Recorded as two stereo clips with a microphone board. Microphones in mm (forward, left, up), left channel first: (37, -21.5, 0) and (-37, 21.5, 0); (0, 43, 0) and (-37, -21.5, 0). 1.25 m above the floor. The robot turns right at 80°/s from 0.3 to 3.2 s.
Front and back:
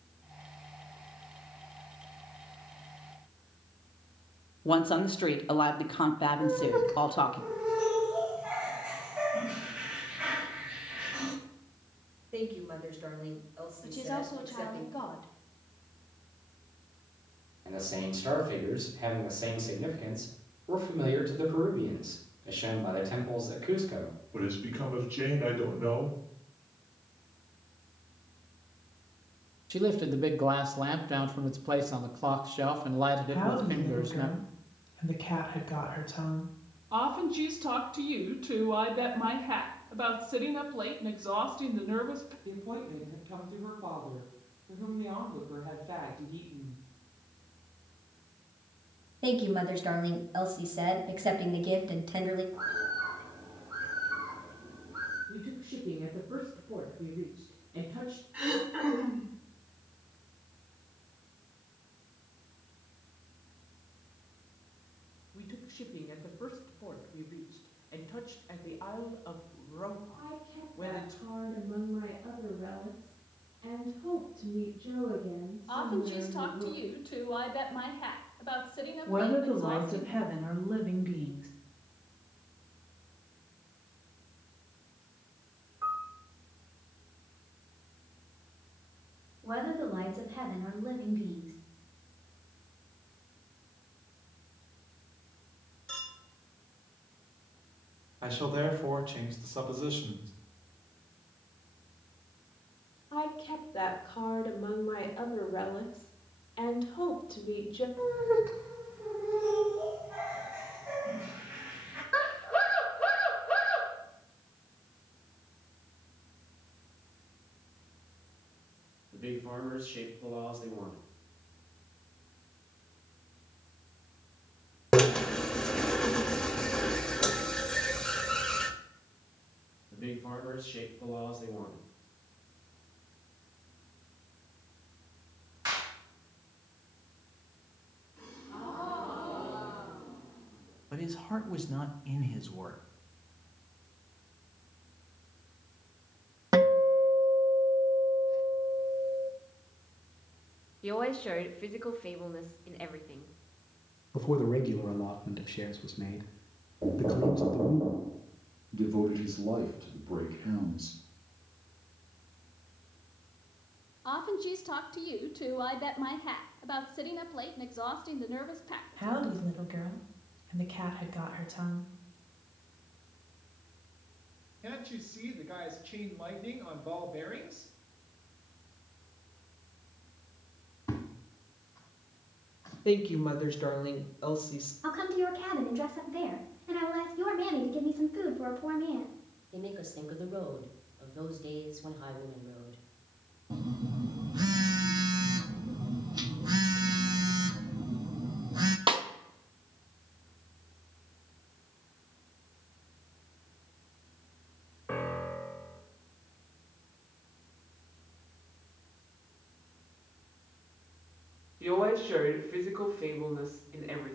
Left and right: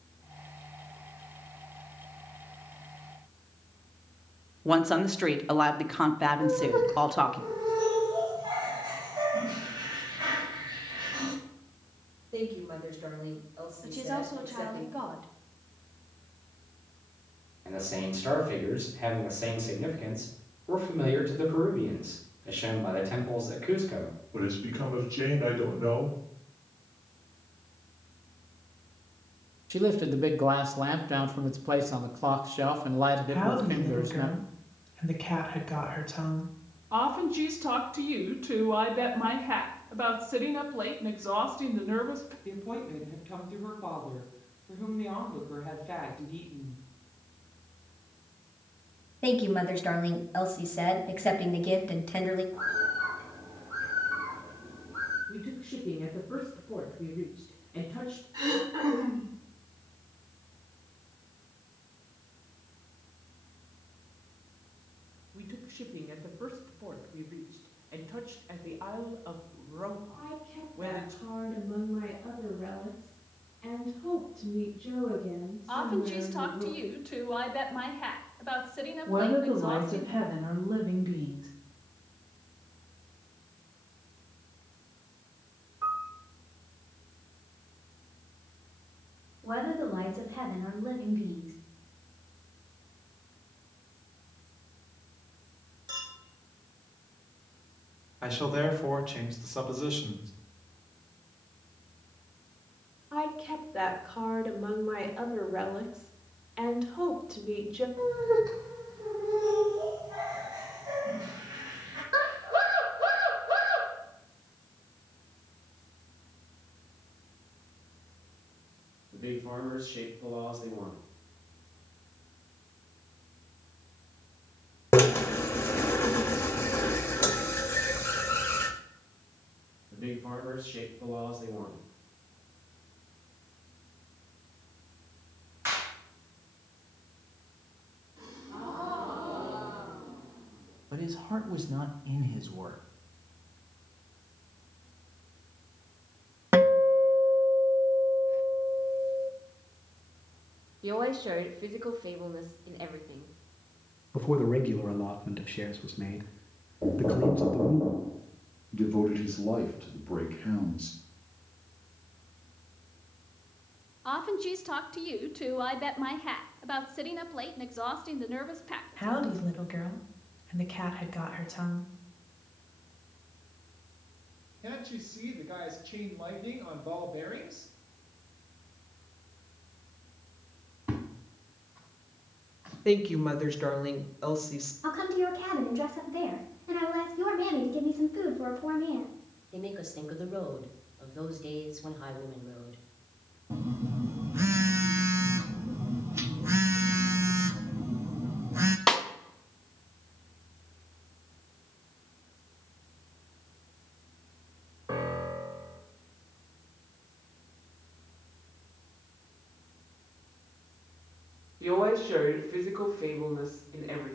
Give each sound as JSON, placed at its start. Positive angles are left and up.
{"t": 4.7, "sound": "a woman speaking", "azimuth_deg": -35, "distance_m": 0.6}
{"t": 6.4, "sound": "laughter", "azimuth_deg": -135, "distance_m": 1.5}
{"t": 12.3, "sound": "a woman speaking", "azimuth_deg": -150, "distance_m": 3.0}
{"t": 13.8, "sound": "a woman speaking", "azimuth_deg": -60, "distance_m": 1.3}
{"t": 17.6, "sound": "a man speaking", "azimuth_deg": 180, "distance_m": 4.0}
{"t": 24.3, "sound": "a man speaking", "azimuth_deg": -155, "distance_m": 3.5}
{"t": 29.7, "sound": "a man speaking", "azimuth_deg": -165, "distance_m": 0.8}
{"t": 33.3, "sound": "a woman speaking", "azimuth_deg": -25, "distance_m": 2.5}
{"t": 36.9, "sound": "a woman speaking", "azimuth_deg": -175, "distance_m": 1.5}
{"t": 42.5, "sound": "a woman speaking", "azimuth_deg": 135, "distance_m": 3.5}
{"t": 49.2, "sound": "a woman speaking", "azimuth_deg": 130, "distance_m": 1.4}
{"t": 52.5, "sound": "a bird", "azimuth_deg": -175, "distance_m": 2.5}
{"t": 55.3, "sound": "a woman speaking", "azimuth_deg": 135, "distance_m": 2.5}
{"t": 58.3, "sound": "throat clearing", "azimuth_deg": -135, "distance_m": 2.0}
{"t": 65.3, "sound": "a woman speaking", "azimuth_deg": -70, "distance_m": 1.6}
{"t": 70.2, "sound": "a woman speaking", "azimuth_deg": 145, "distance_m": 4.5}
{"t": 75.7, "sound": "a woman speaking", "azimuth_deg": -25, "distance_m": 1.6}
{"t": 79.1, "sound": "a woman speaking", "azimuth_deg": -140, "distance_m": 2.5}
{"t": 85.8, "sound": "a piano", "azimuth_deg": -165, "distance_m": 1.2}
{"t": 89.4, "sound": "a woman speaking", "azimuth_deg": -165, "distance_m": 4.5}
{"t": 95.9, "sound": "a clink", "azimuth_deg": -110, "distance_m": 2.5}
{"t": 98.2, "sound": "a man speaking", "azimuth_deg": 155, "distance_m": 1.9}
{"t": 103.1, "sound": "a woman speaking", "azimuth_deg": -40, "distance_m": 1.5}
{"t": 108.0, "sound": "laughter", "azimuth_deg": -145, "distance_m": 1.3}
{"t": 112.1, "sound": "a scream", "azimuth_deg": -105, "distance_m": 3.0}
{"t": 119.1, "sound": "a man speaking", "azimuth_deg": -145, "distance_m": 2.5}
{"t": 124.9, "sound": "a drill", "azimuth_deg": 50, "distance_m": 0.7}
{"t": 129.9, "sound": "a man speaking", "azimuth_deg": -90, "distance_m": 1.7}
{"t": 135.7, "sound": "a clap", "azimuth_deg": -170, "distance_m": 3.0}
{"t": 138.2, "sound": "a gasp", "azimuth_deg": -95, "distance_m": 3.5}
{"t": 140.9, "sound": "a man speaking", "azimuth_deg": -115, "distance_m": 1.0}
{"t": 146.5, "sound": "a guitar", "azimuth_deg": -175, "distance_m": 0.5}
{"t": 150.8, "sound": "a woman speaking", "azimuth_deg": -105, "distance_m": 0.8}
{"t": 154.1, "sound": "a man speaking", "azimuth_deg": -5, "distance_m": 1.1}
{"t": 156.8, "sound": "knocking", "azimuth_deg": -175, "distance_m": 3.0}
{"t": 158.7, "sound": "a man speaking", "azimuth_deg": 135, "distance_m": 3.0}
{"t": 164.1, "sound": "a woman speaking", "azimuth_deg": -20, "distance_m": 0.6}
{"t": 169.0, "sound": "a woman speaking", "azimuth_deg": 140, "distance_m": 1.7}
{"t": 174.6, "sound": "a woman speaking", "azimuth_deg": -140, "distance_m": 1.7}
{"t": 180.9, "sound": "a thud", "azimuth_deg": -60, "distance_m": 1.6}
{"t": 182.8, "sound": "a woman speaking", "azimuth_deg": -30, "distance_m": 1.0}
{"t": 184.8, "sound": "a woman speaking", "azimuth_deg": -155, "distance_m": 3.0}
{"t": 189.5, "sound": "a woman speaking", "azimuth_deg": 160, "distance_m": 2.0}
{"t": 193.5, "sound": "a phone buzzing", "azimuth_deg": -175, "distance_m": 0.5}
{"t": 198.9, "sound": "a snare drum", "azimuth_deg": 140, "distance_m": 0.7}
{"t": 204.9, "sound": "a piano", "azimuth_deg": -95, "distance_m": 0.6}
{"t": 211.6, "sound": "a woman speaking", "azimuth_deg": -150, "distance_m": 3.0}